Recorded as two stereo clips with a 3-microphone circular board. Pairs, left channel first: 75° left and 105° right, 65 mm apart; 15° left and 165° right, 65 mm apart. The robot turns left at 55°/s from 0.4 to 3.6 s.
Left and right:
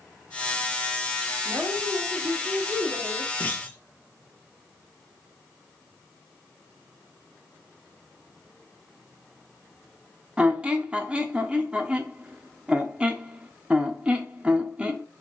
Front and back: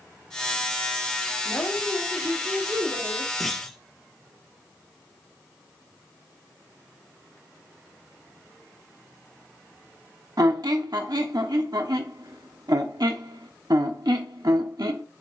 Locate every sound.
1.4 s a woman speaking: 50° right, 1.4 m; by 3.3 s 155° right, 1.4 m
3.4 s a clunk: 100° left, 0.9 m; by 3.8 s 85° left, 0.9 m
10.4 s a squeak: straight behind, 0.7 m